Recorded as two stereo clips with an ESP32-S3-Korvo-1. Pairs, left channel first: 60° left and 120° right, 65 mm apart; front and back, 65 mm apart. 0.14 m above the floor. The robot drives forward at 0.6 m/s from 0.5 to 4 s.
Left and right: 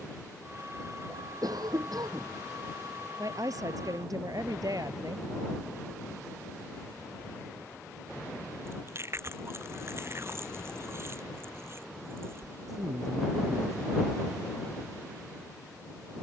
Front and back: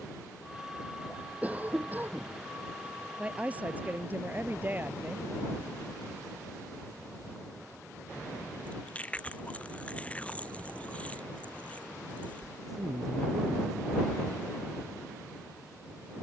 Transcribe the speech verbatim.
My eyesight's getting dimmer every day, I think. Please, no.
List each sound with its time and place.
1.4 s a cough: 115° right; by 2.3 s 120° right
3.2 s a woman speaking: 110° right; by 5.3 s 120° right
8.6 s chewing: 70° right
12.7 s a man speaking: 150° right